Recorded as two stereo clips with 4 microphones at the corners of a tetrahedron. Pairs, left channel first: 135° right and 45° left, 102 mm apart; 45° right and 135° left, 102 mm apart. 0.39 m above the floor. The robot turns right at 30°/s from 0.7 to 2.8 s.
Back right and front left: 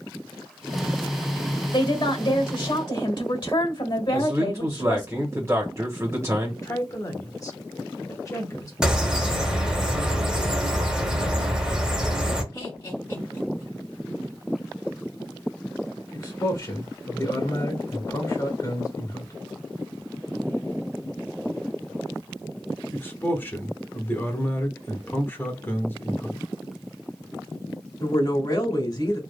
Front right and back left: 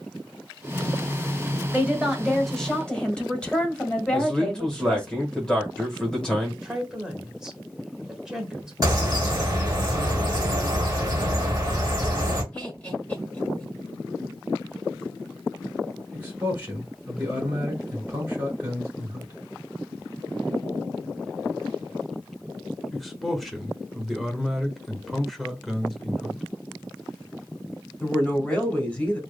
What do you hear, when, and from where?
1.7 s a woman speaking: 155° right, 1.4 m; by 5.1 s 125° right, 1.4 m
4.1 s a man speaking: 25° left, 1.2 m
6.6 s a woman speaking: 145° right, 1.0 m
8.8 s a bird: 125° left, 1.5 m
12.5 s laughter: 110° right, 1.7 m
16.1 s a man speaking: 160° right, 1.9 m
22.9 s a man speaking: 135° right, 0.9 m
28.0 s a woman speaking: 115° right, 1.5 m